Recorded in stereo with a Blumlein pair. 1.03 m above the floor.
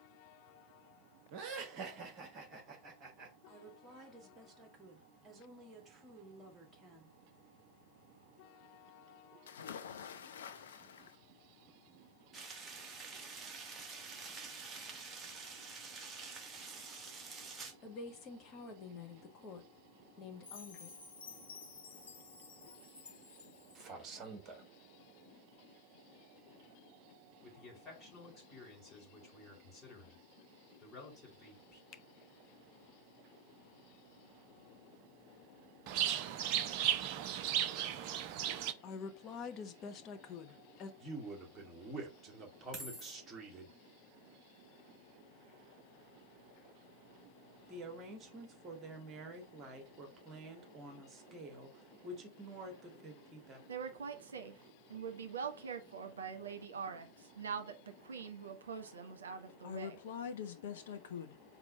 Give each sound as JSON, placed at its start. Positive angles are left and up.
{"t": 1.3, "sound": "laughter", "azimuth_deg": -45, "distance_m": 1.0}
{"t": 3.5, "sound": "a woman speaking", "azimuth_deg": -15, "distance_m": 2.0}
{"t": 9.5, "sound": "a splash", "azimuth_deg": 65, "distance_m": 0.6}
{"t": 12.3, "sound": "frying", "azimuth_deg": -20, "distance_m": 1.3}
{"t": 17.8, "sound": "a woman speaking", "azimuth_deg": 30, "distance_m": 1.6}
{"t": 20.4, "sound": "a chime", "azimuth_deg": 70, "distance_m": 2.5}
{"t": 23.8, "sound": "a man speaking", "azimuth_deg": -25, "distance_m": 1.6}
{"t": 27.4, "sound": "a man speaking", "azimuth_deg": 20, "distance_m": 4.0}
{"t": 31.9, "sound": "a finger snap", "azimuth_deg": 25, "distance_m": 0.5}
{"t": 35.9, "sound": "a bird", "azimuth_deg": -45, "distance_m": 0.5}
{"t": 38.8, "sound": "a woman speaking", "azimuth_deg": 30, "distance_m": 1.0}
{"t": 41.0, "sound": "a man speaking", "azimuth_deg": -10, "distance_m": 2.0}
{"t": 42.7, "sound": "a dropped coin", "azimuth_deg": -5, "distance_m": 2.5}
{"t": 47.7, "sound": "a woman speaking", "azimuth_deg": -25, "distance_m": 1.9}
{"t": 53.7, "sound": "a woman speaking", "azimuth_deg": -65, "distance_m": 1.0}
{"t": 59.6, "sound": "a woman speaking", "azimuth_deg": 60, "distance_m": 0.6}